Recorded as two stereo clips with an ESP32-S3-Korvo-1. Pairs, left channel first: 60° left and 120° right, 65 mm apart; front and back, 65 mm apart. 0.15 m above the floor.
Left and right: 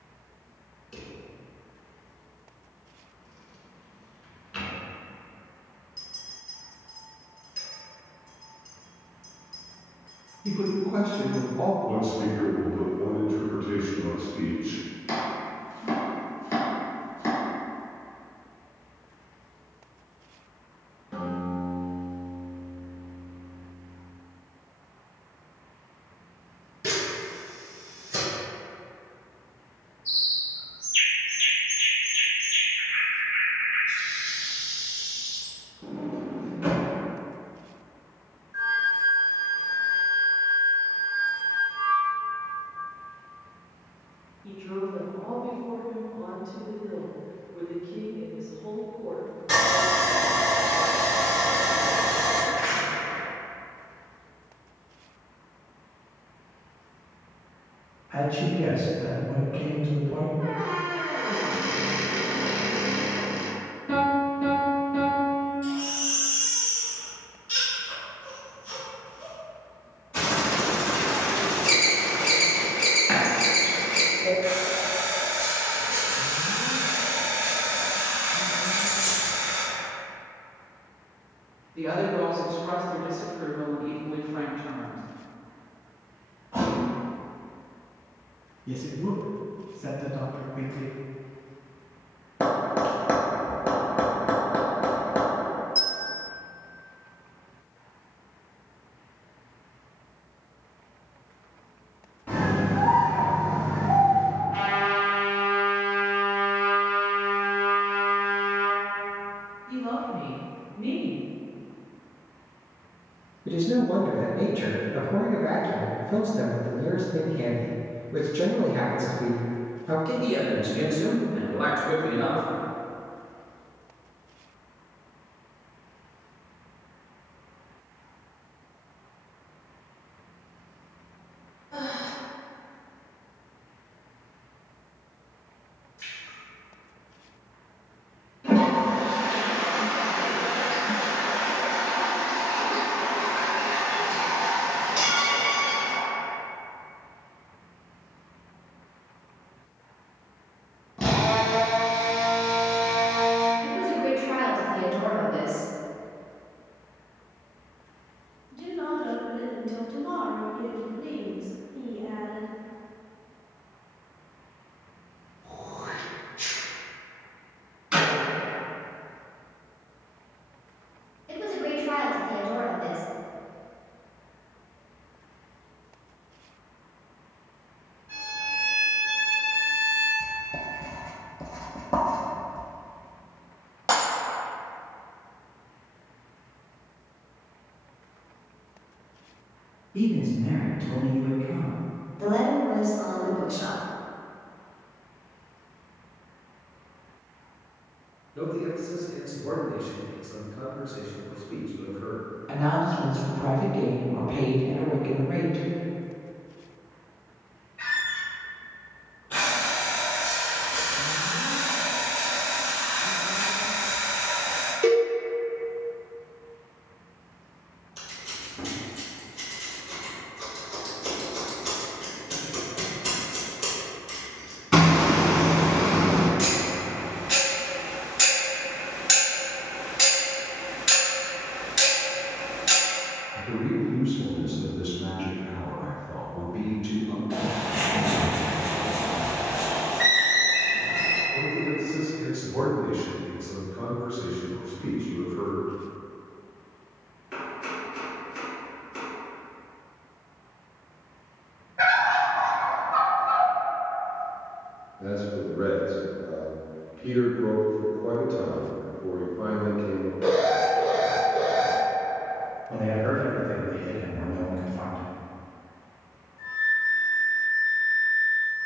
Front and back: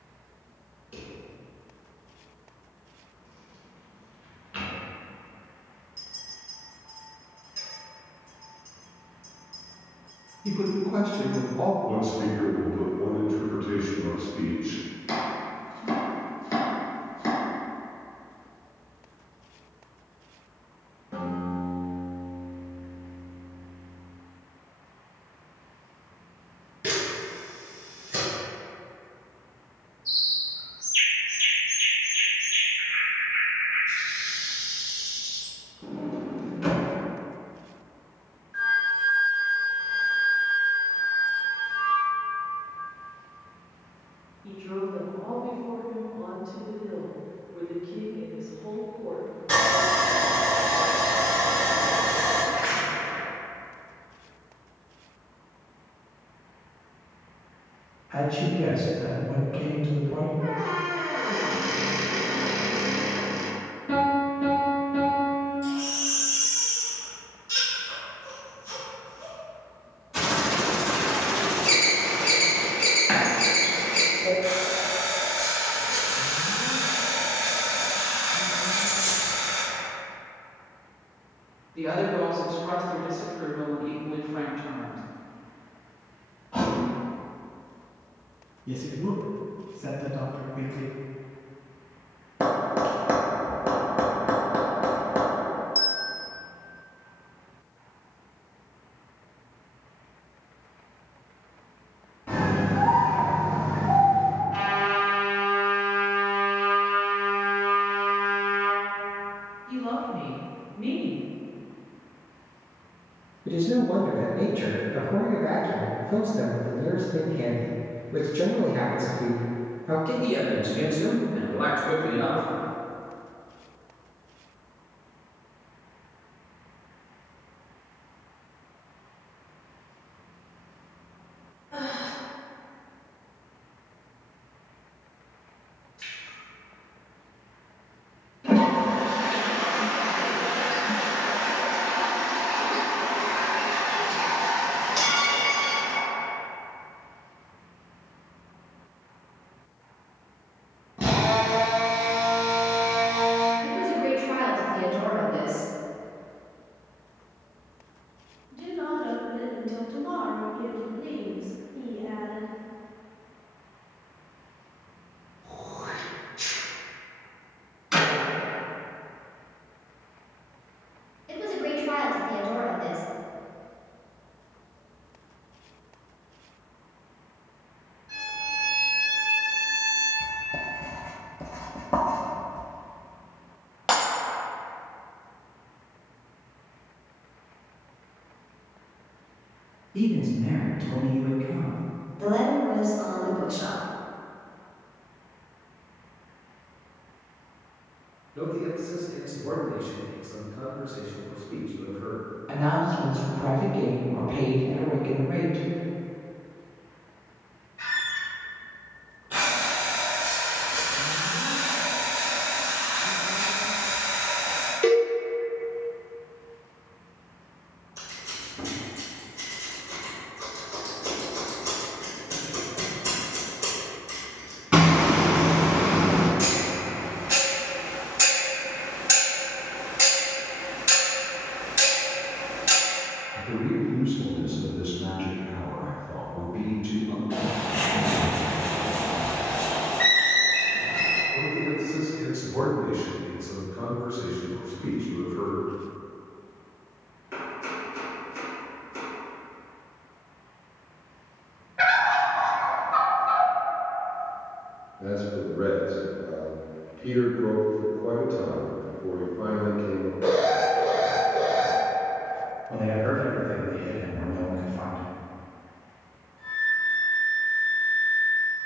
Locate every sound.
0.9 s a drawer: 140° left, 0.9 m
6.0 s a clink: 145° left, 1.7 m
10.4 s a woman speaking: 105° left, 1.2 m
11.8 s a man speaking: 30° left, 1.7 m
15.1 s chopping: 25° left, 0.9 m
21.1 s a guitar: 155° left, 1.1 m
26.8 s a camera shutter: 135° right, 1.4 m
30.1 s a bird: 175° right, 1.6 m
35.8 s a sliding door: 95° right, 0.6 m
38.5 s a flute: 95° right, 0.6 m
44.4 s a woman speaking: 145° left, 1.5 m
49.5 s sawing: 45° right, 1.6 m
52.5 s a crack: 160° left, 2.0 m
58.1 s a man speaking: 55° left, 1.2 m
60.4 s a squeak: 170° left, 0.7 m
63.9 s a piano: 25° left, 1.4 m
65.6 s a baby crying: straight ahead, 1.1 m
70.1 s typing on a keyboard: 95° left, 1.6 m
71.7 s an alarm: 15° right, 1.1 m
73.1 s a running tap: 80° left, 1.0 m
74.4 s breathing: 170° right, 0.6 m
78.6 s a dropped coin: 150° left, 1.5 m
81.8 s a woman speaking: 90° right, 1.2 m
86.5 s a thud: 70° right, 0.8 m
88.7 s a man speaking: 130° left, 1.8 m
92.4 s tapping: 125° left, 0.6 m
95.8 s a bell: 60° right, 0.8 m
102.3 s a scream: 20° left, 1.3 m
104.5 s a trumpet: 105° left, 1.3 m
109.7 s a woman speaking: 75° left, 1.4 m
113.5 s a man speaking: 145° right, 1.7 m
120.0 s a man speaking: 15° right, 1.3 m
131.7 s breathing: 55° left, 0.6 m
136.0 s a splash: 70° left, 1.7 m
138.4 s a toilet flushing: 115° left, 1.4 m
145.0 s dishes clattering: 75° right, 0.8 m
151.0 s a drill: 140° left, 0.8 m
153.6 s a woman speaking: 150° left, 1.7 m
158.5 s a woman speaking: straight behind, 1.1 m
165.4 s throat clearing: 80° left, 1.9 m
167.9 s a clap: 120° right, 0.8 m
171.3 s a woman speaking: 80° left, 1.7 m
178.1 s a violin: 175° right, 1.4 m
180.2 s writing: 45° left, 0.6 m
183.9 s breaking glass: 95° right, 0.8 m
189.9 s a man speaking: 105° left, 1.8 m
192.2 s a woman speaking: 135° left, 1.8 m
198.3 s a man speaking: 140° left, 1.3 m
202.5 s a woman speaking: 175° left, 1.2 m
207.8 s a squeak: straight ahead, 0.7 m
209.3 s breathing: 125° left, 1.0 m
214.8 s a cowbell: 65° right, 0.6 m
218.0 s scissors: 155° left, 1.7 m
224.7 s hammering: 145° left, 1.0 m
226.4 s ticking: 155° left, 1.5 m
233.3 s a man speaking: 145° left, 1.9 m
237.3 s a bird: 25° right, 1.8 m
241.3 s a man speaking: 165° right, 1.9 m
247.3 s chopping: 165° left, 1.9 m
251.8 s a bird: 105° right, 0.8 m
255.0 s a man speaking: 10° left, 1.2 m
260.2 s an alarm: 15° right, 1.4 m
262.7 s a man speaking: 155° left, 1.8 m
266.4 s a flute: 85° left, 0.6 m